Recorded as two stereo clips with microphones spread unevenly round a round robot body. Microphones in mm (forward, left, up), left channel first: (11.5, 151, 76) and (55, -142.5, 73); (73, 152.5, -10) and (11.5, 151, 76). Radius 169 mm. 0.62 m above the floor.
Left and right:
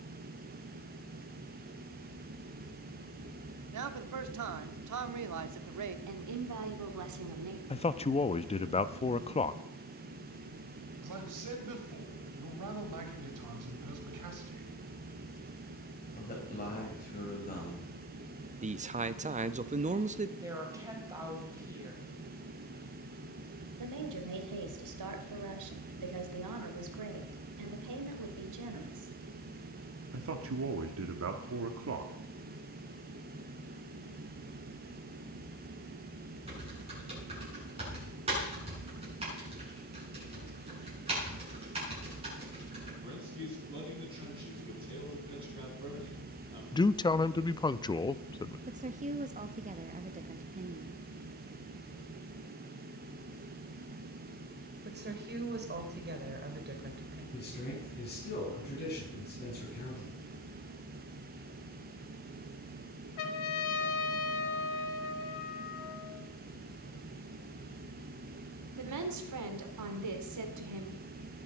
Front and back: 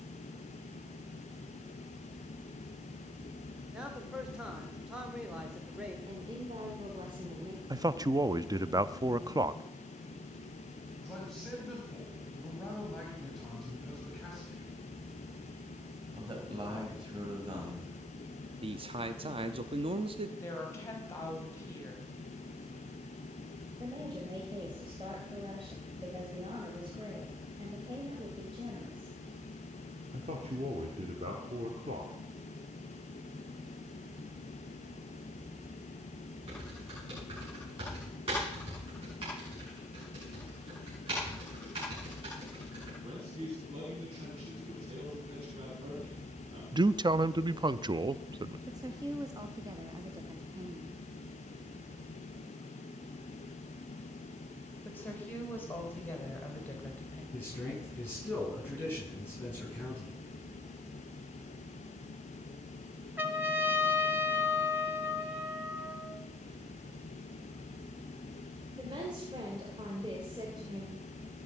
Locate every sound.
3.7 s a man speaking: 65° right, 1.3 m
6.1 s a woman speaking: 100° right, 1.9 m
7.7 s a man speaking: 50° left, 0.8 m
11.0 s a man speaking: 65° right, 3.5 m
16.2 s a man speaking: 165° left, 3.5 m
18.6 s a man speaking: 95° right, 0.8 m
20.4 s a woman speaking: straight ahead, 3 m
23.8 s a woman speaking: 100° right, 2.5 m
30.1 s a man speaking: 115° right, 1.4 m
36.5 s typing on a keyboard: 155° right, 9 m
43.0 s a man speaking: 155° right, 7 m
46.7 s a man speaking: 45° left, 0.6 m
48.7 s a woman speaking: 50° right, 0.9 m
54.9 s a woman speaking: 25° right, 3.5 m
57.3 s a man speaking: 40° left, 7 m
63.2 s a trumpet: 125° left, 2 m
68.8 s a woman speaking: 100° right, 2.5 m